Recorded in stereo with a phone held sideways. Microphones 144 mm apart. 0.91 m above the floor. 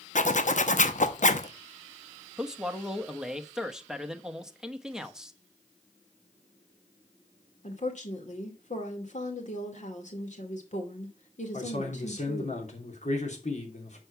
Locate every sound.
0.1 s a zipper: 65° left (ahead or behind), 0.8 m
2.4 s a man speaking: 5° right (ahead or behind), 0.8 m
7.6 s a woman speaking: 65° left (ahead or behind), 2.5 m
11.5 s a man speaking: 60° left (ahead or behind), 2.5 m